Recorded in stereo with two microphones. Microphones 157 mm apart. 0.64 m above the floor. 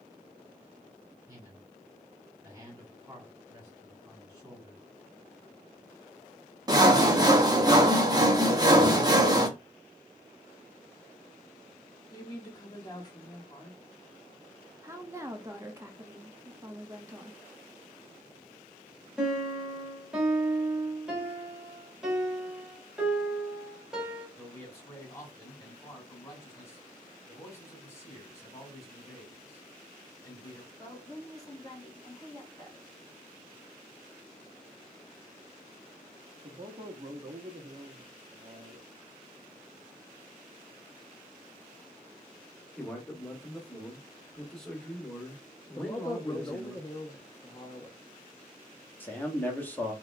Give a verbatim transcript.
Amen. The hand of the prophet rested upon his shoulder. Do you mean to cut it out from your heart? How now, daughter Catherine? The father went on. Though we have strayed often and far from righteousness, the voices of the seers have always been raised, and we have felt goodness and running and way up those. The Bulldog rode over the hill. Uh, he wiped the blood from the floor, put the surgery in order. The Bulldog rode over the hill and on away. Sam never saw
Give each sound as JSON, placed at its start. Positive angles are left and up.
{"t": 1.3, "sound": "a man speaking", "side_deg": -15, "distance_m": 2.5}
{"t": 6.7, "sound": "sawing", "side_deg": -25, "distance_m": 0.7}
{"t": 12.1, "sound": "a woman speaking", "side_deg": 25, "distance_m": 1.1}
{"t": 14.8, "sound": "a woman speaking", "side_deg": -20, "distance_m": 0.6}
{"t": 19.2, "sound": "a piano", "side_deg": -5, "distance_m": 1.3}
{"t": 24.4, "sound": "a man speaking", "side_deg": 20, "distance_m": 2.5}
{"t": 30.8, "sound": "a woman speaking", "side_deg": 25, "distance_m": 2.0}
{"t": 36.4, "sound": "a man speaking", "side_deg": -35, "distance_m": 0.9}
{"t": 42.8, "sound": "a man speaking", "side_deg": 5, "distance_m": 1.3}
{"t": 45.8, "sound": "a man speaking", "side_deg": 20, "distance_m": 0.6}
{"t": 49.0, "sound": "a man speaking", "side_deg": 10, "distance_m": 0.9}